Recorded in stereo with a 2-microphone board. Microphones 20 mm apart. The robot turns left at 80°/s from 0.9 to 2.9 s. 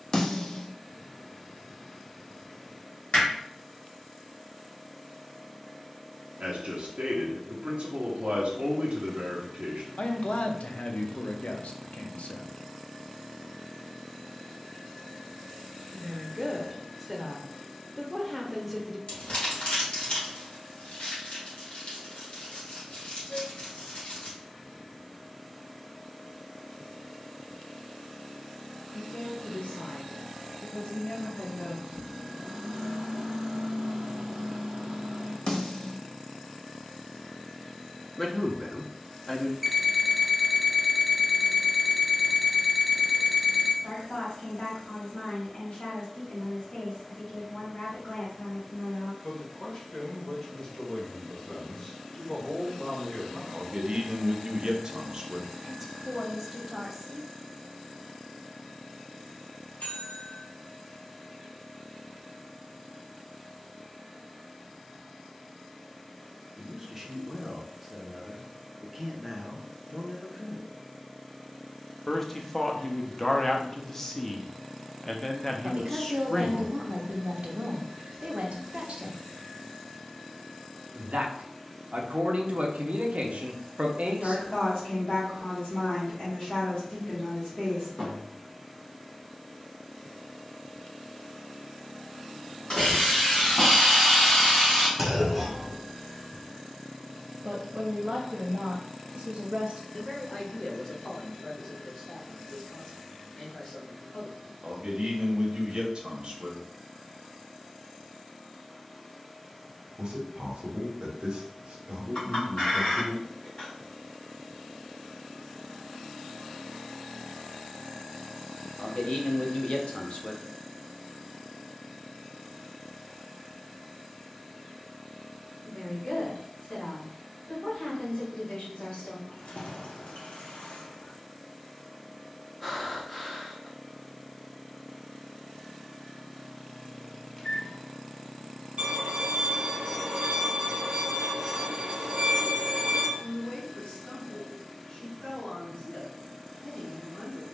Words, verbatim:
As just stated, the principle applies only to the verification. I am glad to have you for a guest, Kane said. Very good, said I. But what happens if the... He failed to decide, because he never had the... Let's move, ma'am. I do... Dark thoughts came back upon his mind, and the shadows deepened on his face as he gave one rapid glance down at Kimono. But the question which Mister Lincoln presents to the whole family of Howe... Good evening with you yet, Thomaswood. And poor Mister Darcy. He used to shoot well, said another, but can't now, nor never could. First he thought he would dart out into the sea, and then that he and would because spring. The old man did not like being left alone, they went and fetched him. That, according to a communication from Ace... Dark thoughts came back upon his mind, and the shadows deepened on his face. But whether he liked it or not, this was a rest. The very idea was appalling to Representative Stanton of Wisconsin, anti-Southern Republican. I'll get even with you yet, Thomaswood. Was it possible that this stolidly respectable... I'll get even with you yet, Thomaswood. Very good, said I. But what happens if the divisions are still...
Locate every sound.
0.1 s a snare drum: 30° left (ahead or behind), 0.8 m
3.1 s hammering: 50° left (ahead or behind), 1.5 m
6.4 s a man speaking: 65° right (ahead or behind), 0.8 m
10.0 s a man speaking: 75° left (ahead or behind), 0.6 m
15.9 s a woman speaking: 10° left (ahead or behind), 0.9 m
19.1 s crumpling: 50° left (ahead or behind), 1.7 m
23.3 s a flute: 60° left (ahead or behind), 1.3 m
28.9 s a woman speaking: 75° left (ahead or behind), 0.6 m
31.9 s a microwave: 65° right (ahead or behind), 1.2 m
35.5 s a snare drum: 50° left (ahead or behind), 1.0 m
38.2 s a man speaking: 20° left (ahead or behind), 0.6 m
39.6 s an alarm clock: 10° right (ahead or behind), 0.5 m
43.8 s a woman speaking: 40° left (ahead or behind), 1.8 m
49.2 s a man speaking: 25° left (ahead or behind), 1.3 m
53.5 s a man speaking: 40° right (ahead or behind), 0.6 m
55.6 s a woman speaking: 10° right (ahead or behind), 0.9 m
59.8 s a bell: 70° left (ahead or behind), 1.2 m
66.6 s a man speaking: 15° right (ahead or behind), 1.0 m
72.1 s a man speaking: 20° left (ahead or behind), 0.6 m
75.6 s a woman speaking: 65° right (ahead or behind), 0.9 m
81.0 s a man speaking: 90° right, 0.8 m
84.2 s a woman speaking: 45° left (ahead or behind), 1.6 m
88.0 s a thud: 30° left (ahead or behind), 2 m
92.7 s a hiss: 35° left (ahead or behind), 2 m
95.0 s a clunk: centre (ahead or behind), 1.0 m
97.4 s a woman speaking: 60° right (ahead or behind), 0.9 m
99.9 s a man speaking: 25° left (ahead or behind), 1.9 m
104.6 s a man speaking: 50° right (ahead or behind), 1.1 m
110.0 s a man speaking: 45° right (ahead or behind), 1.0 m
112.2 s a clink: 35° left (ahead or behind), 2 m
118.8 s a man speaking: 50° left (ahead or behind), 0.8 m
125.6 s a woman speaking: 50° left (ahead or behind), 2.0 m
129.3 s keys jangling: 60° left (ahead or behind), 0.7 m
132.6 s breathing: centre (ahead or behind), 0.7 m
137.4 s a microwave: 25° left (ahead or behind), 0.7 m
138.8 s a violin: 70° right (ahead or behind), 1.1 m
143.2 s a woman speaking: 60° left (ahead or behind), 1.1 m